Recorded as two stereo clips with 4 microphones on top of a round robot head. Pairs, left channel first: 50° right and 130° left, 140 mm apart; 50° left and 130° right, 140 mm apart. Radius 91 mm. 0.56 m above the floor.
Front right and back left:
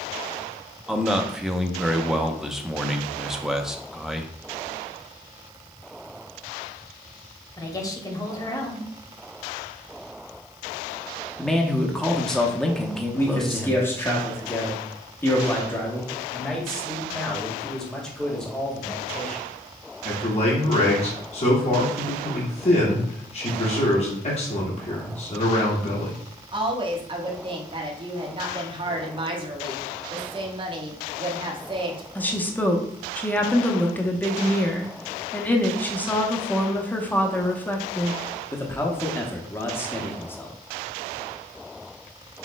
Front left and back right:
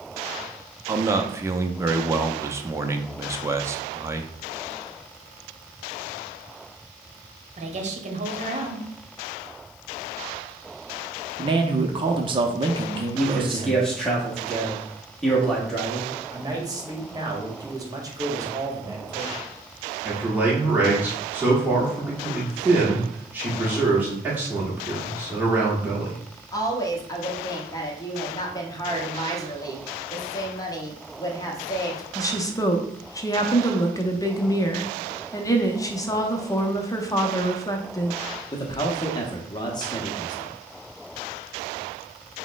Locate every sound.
0.9 s a man speaking: 150° right, 0.6 m
7.6 s a woman speaking: 110° right, 1.1 m
11.4 s a man speaking: 135° right, 0.7 m
13.1 s a man speaking: 25° right, 1.1 m
16.3 s a man speaking: 135° right, 1.3 m
20.1 s a man speaking: 55° right, 1.5 m
26.5 s a woman speaking: 105° left, 1.1 m
32.1 s a woman speaking: 15° left, 0.7 m
38.5 s a man speaking: 10° left, 0.7 m